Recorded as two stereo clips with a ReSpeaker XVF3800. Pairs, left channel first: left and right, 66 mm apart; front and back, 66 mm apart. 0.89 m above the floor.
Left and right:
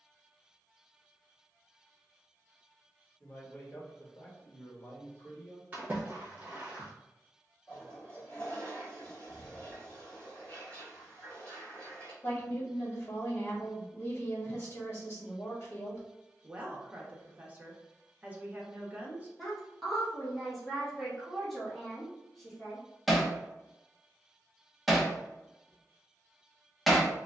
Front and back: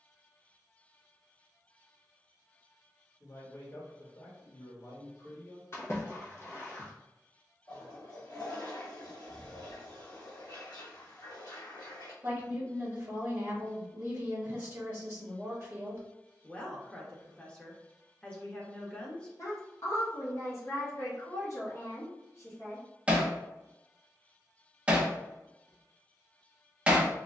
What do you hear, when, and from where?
3.2 s a man speaking: 30° left, 1.4 m
5.7 s a splash: 30° right, 0.9 m
7.7 s a toilet flushing: 20° left, 1.2 m
12.2 s a woman speaking: 135° left, 1.0 m
16.4 s a woman speaking: 60° right, 0.8 m
19.4 s a woman speaking: 5° left, 1.1 m
23.1 s hammering: straight behind, 0.6 m